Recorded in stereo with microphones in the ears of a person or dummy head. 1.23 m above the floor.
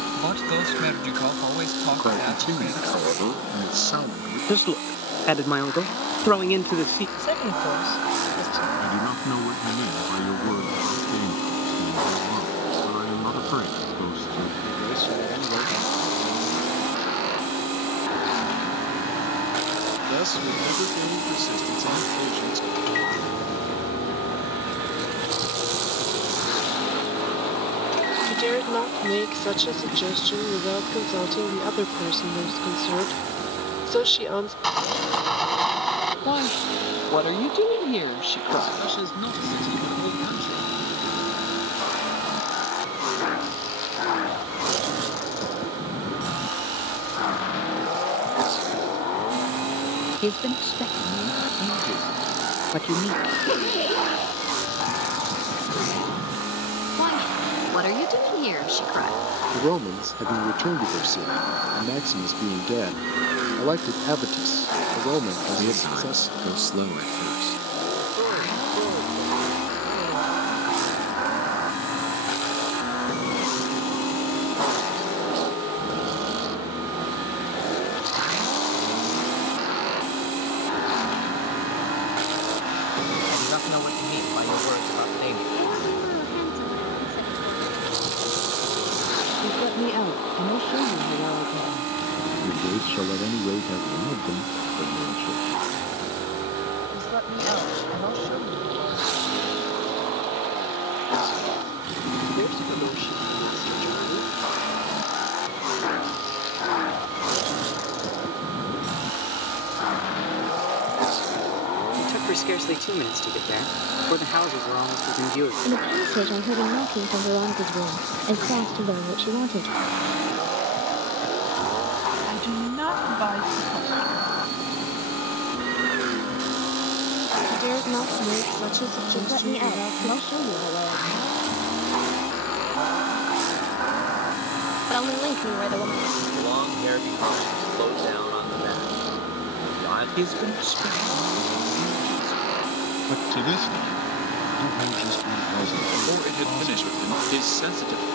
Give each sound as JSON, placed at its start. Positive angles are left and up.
{"t": 0.2, "sound": "a man speaking", "side_deg": -50}
{"t": 1.9, "sound": "a man speaking", "side_deg": -85}
{"t": 4.5, "sound": "a man speaking", "side_deg": 5}
{"t": 7.2, "sound": "a woman speaking", "side_deg": 35}
{"t": 8.8, "sound": "a man speaking", "side_deg": 85}
{"t": 14.6, "sound": "a man speaking", "side_deg": 40}
{"t": 20.1, "sound": "a man speaking", "side_deg": -75}
{"t": 22.8, "sound": "a microwave", "side_deg": 50}
{"t": 28.3, "sound": "a woman speaking", "side_deg": -5}
{"t": 34.6, "sound": "sawing", "side_deg": 5}
{"t": 36.2, "sound": "a woman speaking", "side_deg": 35}
{"t": 38.8, "sound": "a man speaking", "side_deg": 60}
{"t": 50.2, "sound": "a man speaking", "side_deg": 10}
{"t": 53.2, "sound": "a zipper", "side_deg": 35}
{"t": 57.0, "sound": "a woman speaking", "side_deg": 70}
{"t": 59.5, "sound": "a man speaking", "side_deg": -20}
{"t": 65.6, "sound": "a man speaking", "side_deg": -70}
{"t": 68.0, "sound": "a man speaking", "side_deg": -80}
{"t": 83.3, "sound": "a man speaking", "side_deg": 85}
{"t": 85.6, "sound": "a woman speaking", "side_deg": 75}
{"t": 89.4, "sound": "a woman speaking", "side_deg": 35}
{"t": 92.4, "sound": "a man speaking", "side_deg": 20}
{"t": 96.9, "sound": "a woman speaking", "side_deg": -60}
{"t": 102.4, "sound": "a woman speaking", "side_deg": 75}
{"t": 112.0, "sound": "a man speaking", "side_deg": 60}
{"t": 115.7, "sound": "a woman speaking", "side_deg": -50}
{"t": 122.3, "sound": "a woman speaking", "side_deg": -5}
{"t": 127.5, "sound": "a woman speaking", "side_deg": 10}
{"t": 129.1, "sound": "a woman speaking", "side_deg": 45}
{"t": 134.9, "sound": "a woman speaking", "side_deg": 15}
{"t": 136.4, "sound": "a man speaking", "side_deg": -70}
{"t": 140.2, "sound": "a man speaking", "side_deg": -45}
{"t": 143.3, "sound": "a man speaking", "side_deg": 35}
{"t": 145.9, "sound": "a man speaking", "side_deg": -75}